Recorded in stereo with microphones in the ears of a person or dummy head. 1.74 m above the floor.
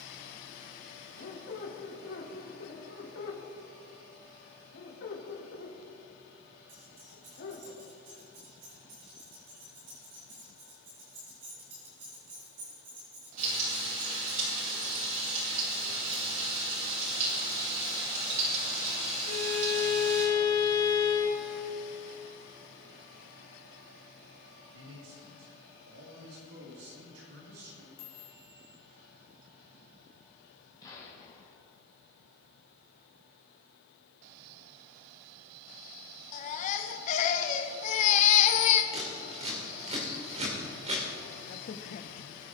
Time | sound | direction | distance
1.2 | a squeak | 60° left (ahead or behind) | 2 m
6.7 | keys jangling | 60° right (ahead or behind) | 4.5 m
13.4 | frying | 50° right (ahead or behind) | 5 m
19.3 | a violin | 70° left (ahead or behind) | 4.5 m
24.7 | a man speaking | 85° right | 5 m
28.0 | a chime | 55° left (ahead or behind) | 3.5 m
30.8 | a gunshot | 20° left (ahead or behind) | 3 m
36.3 | a baby crying | 40° left (ahead or behind) | 0.9 m
38.9 | scissors | 35° right (ahead or behind) | 2.5 m
41.5 | a crack | 50° left (ahead or behind) | 0.6 m